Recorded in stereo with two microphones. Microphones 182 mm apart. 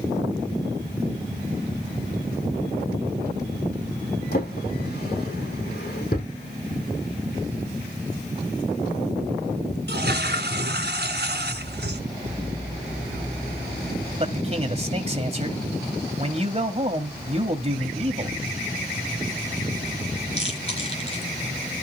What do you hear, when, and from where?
4.3 s a drawer: 60° left (ahead or behind), 7 m
9.9 s a toilet flushing: 70° right (ahead or behind), 2 m
14.2 s a man speaking: 35° right (ahead or behind), 1.7 m
20.4 s chewing: 35° left (ahead or behind), 5 m